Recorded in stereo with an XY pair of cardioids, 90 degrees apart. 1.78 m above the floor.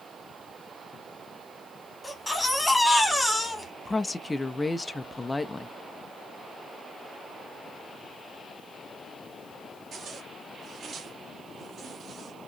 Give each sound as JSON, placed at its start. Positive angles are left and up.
{"t": 2.0, "sound": "a baby crying", "azimuth_deg": 15, "distance_m": 1.8}
{"t": 3.9, "sound": "a woman speaking", "azimuth_deg": 20, "distance_m": 0.5}
{"t": 9.9, "sound": "a zipper", "azimuth_deg": -55, "distance_m": 1.1}